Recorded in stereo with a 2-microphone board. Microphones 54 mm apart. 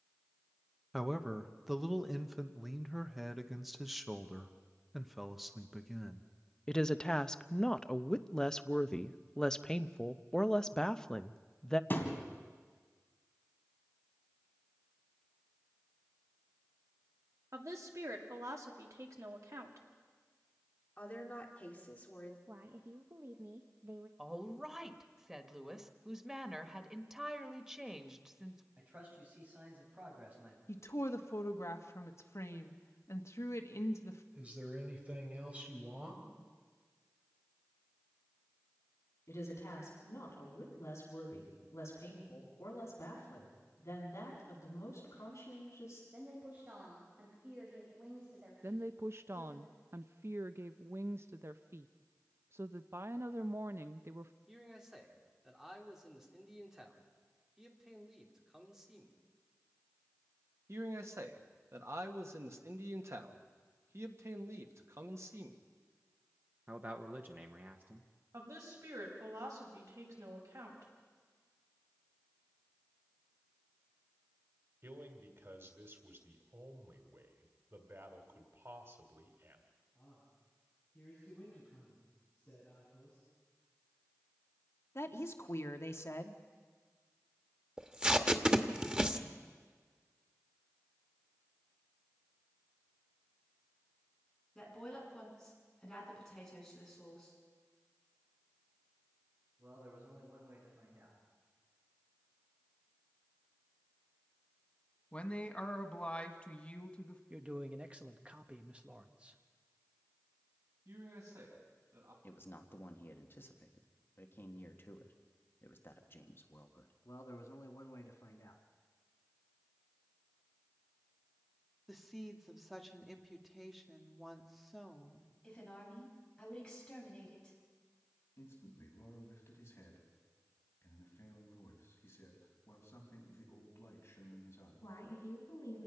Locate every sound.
0.9 s a man speaking: centre (ahead or behind), 0.9 m
6.7 s a woman speaking: 10° left (ahead or behind), 0.6 m
11.9 s a thud: 40° left (ahead or behind), 2 m
17.5 s a woman speaking: 70° right (ahead or behind), 2 m
21.0 s a woman speaking: 25° left (ahead or behind), 3 m
22.5 s a woman speaking: 50° right (ahead or behind), 1.1 m
24.2 s a woman speaking: 10° right (ahead or behind), 1.4 m
28.8 s a man speaking: 30° right (ahead or behind), 6 m
30.7 s a woman speaking: 60° left (ahead or behind), 1.4 m
34.4 s a man speaking: 25° right (ahead or behind), 4 m
39.3 s a woman speaking: 55° left (ahead or behind), 7.5 m
46.1 s a woman speaking: 35° right (ahead or behind), 4.5 m
48.6 s a woman speaking: 50° right (ahead or behind), 0.6 m
54.5 s a man speaking: 10° right (ahead or behind), 2.5 m
60.7 s a man speaking: 55° right (ahead or behind), 1.5 m
66.7 s a man speaking: 35° right (ahead or behind), 1.1 m
68.3 s a woman speaking: 85° right, 5.5 m
74.8 s a man speaking: 50° right (ahead or behind), 3 m
80.0 s a man speaking: 20° left (ahead or behind), 8 m
85.0 s a woman speaking: 55° left (ahead or behind), 1.4 m
87.8 s tape being pulled: 15° right (ahead or behind), 1.0 m
94.5 s a woman speaking: 10° left (ahead or behind), 8.5 m
99.6 s a man speaking: 65° right (ahead or behind), 9.5 m
105.1 s a man speaking: 20° left (ahead or behind), 1.4 m
107.3 s a man speaking: 20° right (ahead or behind), 1.3 m
110.8 s a man speaking: 85° right, 5.5 m
112.2 s a man speaking: 45° left (ahead or behind), 1.6 m
117.0 s a man speaking: 70° left (ahead or behind), 2 m
121.9 s a woman speaking: centre (ahead or behind), 1.8 m
125.4 s a woman speaking: 15° left (ahead or behind), 6 m
128.4 s a man speaking: 50° left (ahead or behind), 5.5 m
134.8 s a woman speaking: 75° left (ahead or behind), 7 m